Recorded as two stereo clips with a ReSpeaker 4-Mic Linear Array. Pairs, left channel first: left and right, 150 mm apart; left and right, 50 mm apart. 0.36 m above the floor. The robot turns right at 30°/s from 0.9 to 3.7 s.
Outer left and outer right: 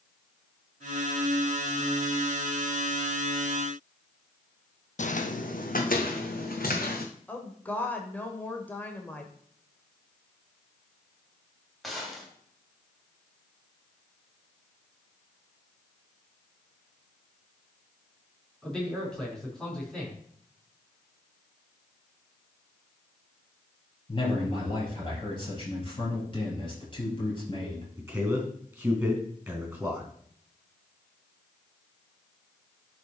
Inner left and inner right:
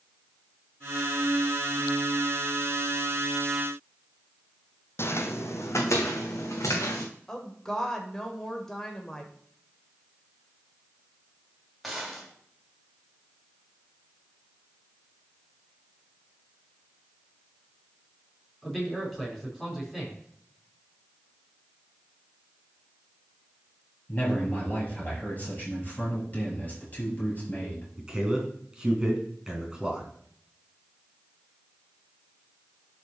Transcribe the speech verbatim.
Oh God, no more dynamite. A big airplane is a clumsy thing. Never in my life had I heard such an infernal din as the two brutes made. The Caliph, Cupid, and the clock.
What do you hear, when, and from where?
5.0 s footsteps: 55° left (ahead or behind), 0.8 m; by 7.0 s 75° left (ahead or behind), 2 m
7.3 s a woman speaking: 10° left (ahead or behind), 1.4 m
11.8 s a gunshot: centre (ahead or behind), 2.5 m
18.6 s a man speaking: 5° left (ahead or behind), 4 m
24.1 s a man speaking: 30° left (ahead or behind), 5.5 m
28.0 s a man speaking: 10° right (ahead or behind), 3.5 m